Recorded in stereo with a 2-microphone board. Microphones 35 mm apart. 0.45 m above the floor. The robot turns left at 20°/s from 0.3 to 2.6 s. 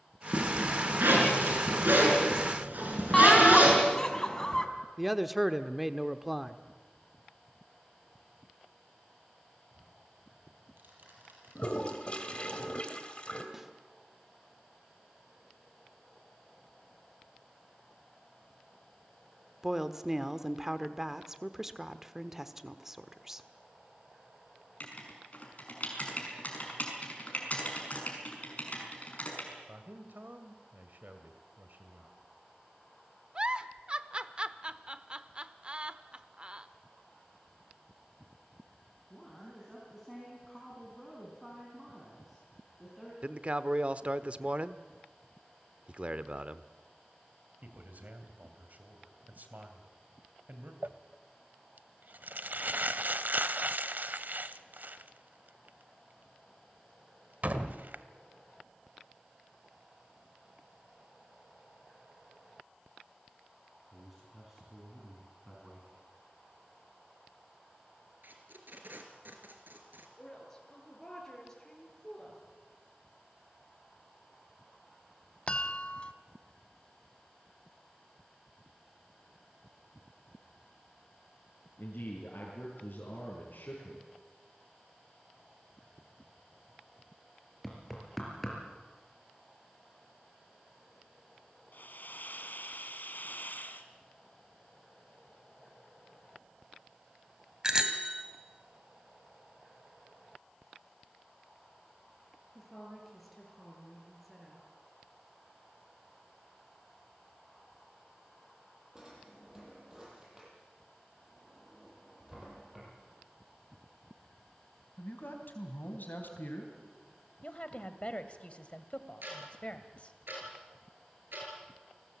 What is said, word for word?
The others heard him and made no reply. Boiled snails and powdered bats were prescribed for intestinal disorders. Back in time, they shouted, rushing up. One is up the same cobbled road five miles. The third... Didn't the cavalry all start this morning? He glared about him. He put his hand upon her shoulder and smiled and murmured. Or else Uncle Roger is turning full of. Indeed, I gripped his arm and shook him. The father kissed her fondly and set out. Have you got two homes? Asked Peter. You'll have to have better excuses than football and experiments.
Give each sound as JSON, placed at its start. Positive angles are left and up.
{"t": 0.3, "sound": "a zipper", "azimuth_deg": -80, "distance_m": 7.5}
{"t": 3.1, "sound": "laughter", "side_deg": 20, "distance_m": 3.0}
{"t": 5.0, "sound": "a man speaking", "side_deg": -5, "distance_m": 0.8}
{"t": 9.7, "sound": "ticking", "side_deg": -75, "distance_m": 5.5}
{"t": 11.6, "sound": "a toilet flushing", "side_deg": 35, "distance_m": 2.5}
{"t": 13.5, "sound": "a snare drum", "side_deg": -5, "distance_m": 1.6}
{"t": 19.6, "sound": "a woman speaking", "side_deg": -10, "distance_m": 1.2}
{"t": 24.8, "sound": "writing", "side_deg": 45, "distance_m": 5.5}
{"t": 29.7, "sound": "a man speaking", "side_deg": -60, "distance_m": 2.0}
{"t": 33.4, "sound": "a giggle", "side_deg": -30, "distance_m": 0.8}
{"t": 39.1, "sound": "a woman speaking", "side_deg": 0, "distance_m": 5.0}
{"t": 43.2, "sound": "a man speaking", "side_deg": -40, "distance_m": 0.9}
{"t": 47.6, "sound": "a man speaking", "side_deg": -55, "distance_m": 2.5}
{"t": 50.8, "sound": "crumpling", "side_deg": -60, "distance_m": 0.8}
{"t": 57.4, "sound": "a door slam", "side_deg": -50, "distance_m": 1.6}
{"t": 63.9, "sound": "a man speaking", "side_deg": -10, "distance_m": 4.5}
{"t": 68.2, "sound": "tape being pulled", "side_deg": -70, "distance_m": 3.0}
{"t": 70.2, "sound": "a woman speaking", "side_deg": 15, "distance_m": 7.0}
{"t": 75.5, "sound": "a chime", "side_deg": 30, "distance_m": 0.9}
{"t": 81.8, "sound": "a man speaking", "side_deg": 55, "distance_m": 6.0}
{"t": 87.6, "sound": "knocking", "side_deg": 5, "distance_m": 5.0}
{"t": 91.7, "sound": "a hiss", "side_deg": 65, "distance_m": 1.6}
{"t": 97.6, "sound": "a bicycle bell", "side_deg": -20, "distance_m": 2.0}
{"t": 102.5, "sound": "a woman speaking", "side_deg": 0, "distance_m": 6.5}
{"t": 109.0, "sound": "a drawer", "side_deg": -20, "distance_m": 8.5}
{"t": 115.0, "sound": "a man speaking", "side_deg": 65, "distance_m": 3.5}
{"t": 117.4, "sound": "a woman speaking", "side_deg": 40, "distance_m": 1.9}
{"t": 119.2, "sound": "ticking", "side_deg": -80, "distance_m": 8.0}